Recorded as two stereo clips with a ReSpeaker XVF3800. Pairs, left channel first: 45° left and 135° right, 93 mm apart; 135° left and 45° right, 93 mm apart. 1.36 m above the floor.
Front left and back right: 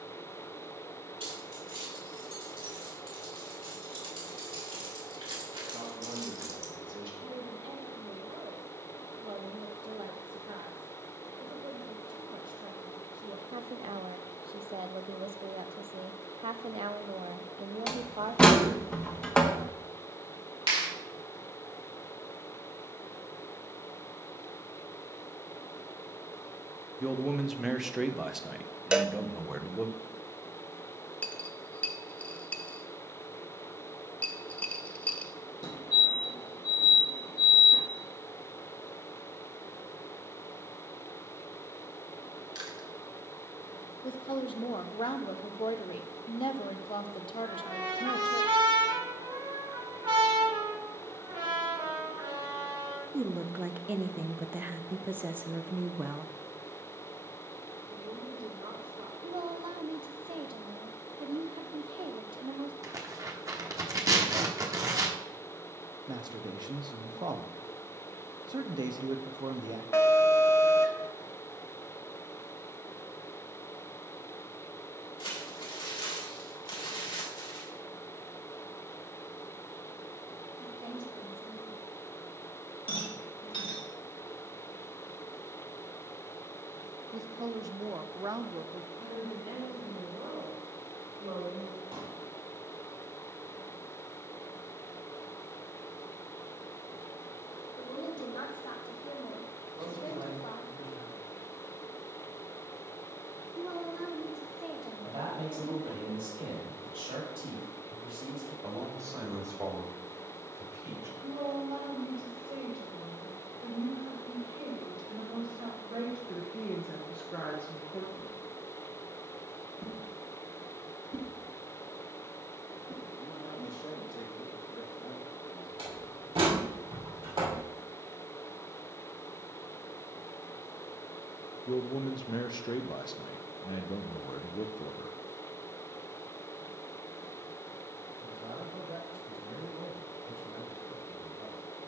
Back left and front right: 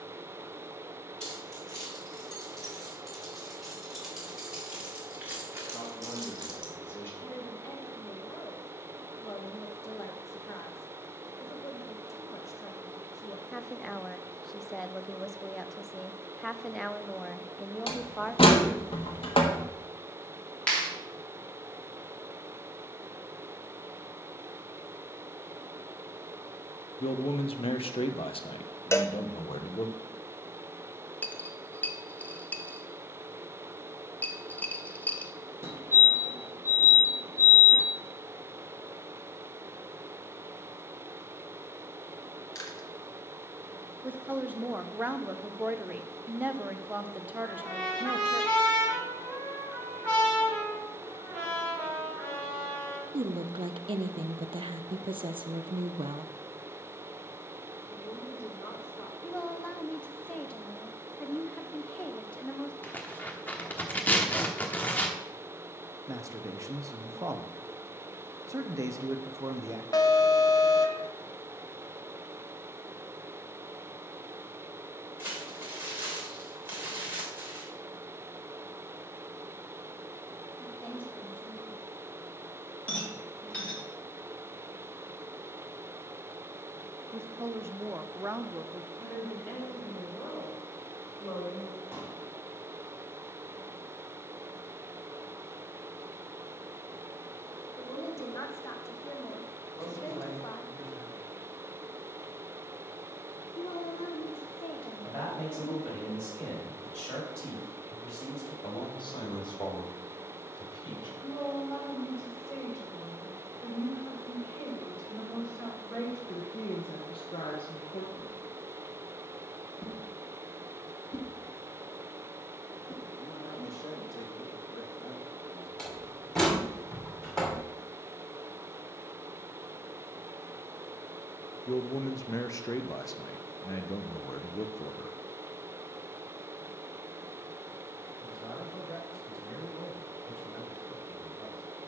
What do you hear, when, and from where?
1.2 s keys jangling: 145° right, 6 m; by 6.7 s 75° right, 1.7 m
5.7 s a man speaking: 160° right, 2.5 m
7.2 s a woman speaking: 165° right, 1.4 m
13.5 s a woman speaking: 135° right, 0.5 m
17.9 s a door slam: 125° left, 1.4 m
20.7 s a clap: 145° right, 3 m
27.0 s a man speaking: 140° left, 0.9 m
28.9 s a cowbell: 155° left, 0.5 m
31.2 s a dropped coin: 95° left, 0.7 m
35.6 s a fire alarm: 15° left, 2 m
42.5 s chewing: 170° right, 1.4 m
44.0 s a woman speaking: 30° left, 0.8 m
47.4 s a trumpet: 145° right, 5 m
53.1 s a woman speaking: 65° right, 0.6 m
57.9 s a woman speaking: 160° right, 1.8 m
59.2 s a woman speaking: 150° right, 0.7 m
62.8 s tearing paper: 160° right, 1.1 m
66.1 s a man speaking: 100° right, 0.9 m
69.9 s an alarm: 100° left, 0.7 m
75.2 s crumpling: 25° left, 3 m
80.6 s a woman speaking: 155° right, 2.5 m
82.9 s a rattle: 60° left, 3 m
87.1 s a woman speaking: 100° right, 0.6 m
89.0 s a woman speaking: 145° right, 5 m
91.9 s a pop: 115° right, 3.5 m
97.8 s a woman speaking: 75° left, 1.4 m
99.7 s a man speaking: 155° right, 6 m
103.5 s a woman speaking: 145° left, 1.1 m
105.0 s a man speaking: 145° right, 6 m
108.6 s a man speaking: 170° left, 2.5 m
111.2 s a woman speaking: 155° right, 5.5 m
116.3 s a woman speaking: 115° left, 1.2 m
118.2 s a whoosh: 175° left, 1.5 m
123.2 s a man speaking: 85° left, 1.9 m
125.8 s a door slam: 140° right, 3 m
131.7 s a man speaking: 80° left, 0.6 m
138.2 s a man speaking: 140° right, 4 m